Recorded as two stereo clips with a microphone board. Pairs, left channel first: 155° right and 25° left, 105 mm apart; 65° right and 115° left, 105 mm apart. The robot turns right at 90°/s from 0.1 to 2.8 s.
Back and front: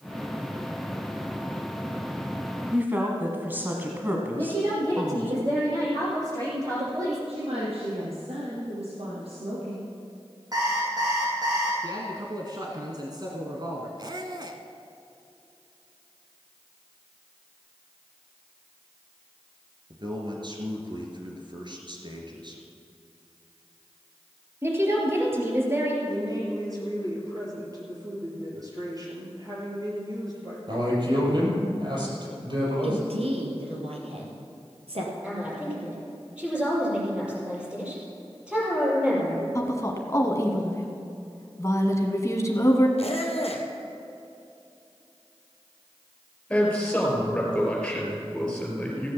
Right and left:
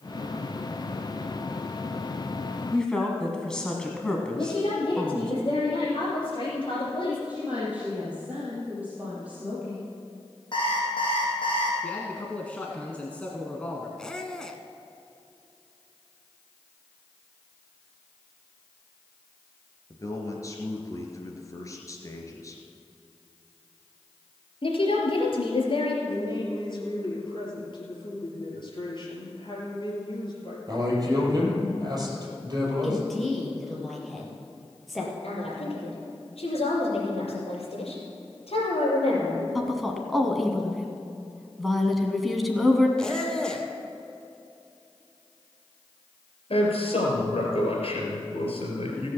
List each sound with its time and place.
2.7 s a woman speaking: 5° right, 1.4 m; by 5.3 s straight ahead, 1.4 m
4.4 s a woman speaking: 25° right, 4.5 m
7.3 s a woman speaking: 35° left, 4.5 m
10.5 s an alarm clock: 25° right, 5 m
11.8 s a man speaking: 5° left, 1.3 m
14.0 s a squeak: 15° left, 1.0 m
19.9 s a man speaking: 10° right, 2.5 m
24.6 s a woman speaking: 40° right, 3 m
26.1 s a woman speaking: 30° right, 3.5 m
30.7 s a man speaking: 60° left, 5.5 m
32.8 s a woman speaking: 20° left, 3.5 m
35.2 s a woman speaking: 55° right, 5 m
39.5 s a woman speaking: 160° right, 1.4 m
43.0 s a squeak: 150° right, 1.9 m
46.5 s a man speaking: 80° right, 4 m